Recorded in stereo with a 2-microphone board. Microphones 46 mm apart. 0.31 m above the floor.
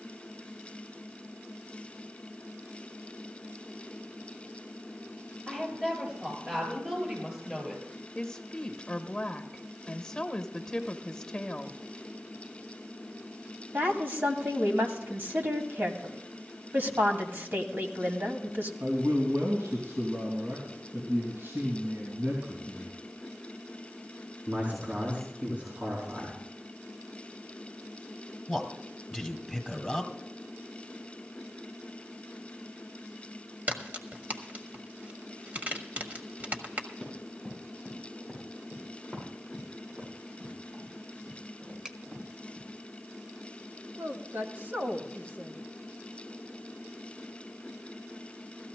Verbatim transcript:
I have never thought that, and nobody must know it. His feet are black, and so is the tip of his tail. That is something we must consider carefully, responded stately Glinda with a... I will well, said Sir Lamorak, that he had seen me and met with me. To my surprise, he was horrified. What? Did you pick her up? Oh, that's so, he said.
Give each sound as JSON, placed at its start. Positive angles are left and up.
{"t": 5.5, "sound": "a woman speaking", "side_deg": -20, "distance_m": 7.0}
{"t": 8.2, "sound": "a woman speaking", "side_deg": 15, "distance_m": 1.1}
{"t": 13.7, "sound": "a woman speaking", "side_deg": -50, "distance_m": 2.0}
{"t": 18.8, "sound": "a man speaking", "side_deg": -60, "distance_m": 3.5}
{"t": 24.5, "sound": "a man speaking", "side_deg": -35, "distance_m": 4.0}
{"t": 28.5, "sound": "a man speaking", "side_deg": -5, "distance_m": 2.5}
{"t": 33.7, "sound": "a crack", "side_deg": -35, "distance_m": 1.4}
{"t": 37.0, "sound": "running footsteps", "side_deg": -10, "distance_m": 7.5}
{"t": 41.9, "sound": "a finger snap", "side_deg": -15, "distance_m": 1.0}
{"t": 44.0, "sound": "a woman speaking", "side_deg": -45, "distance_m": 1.8}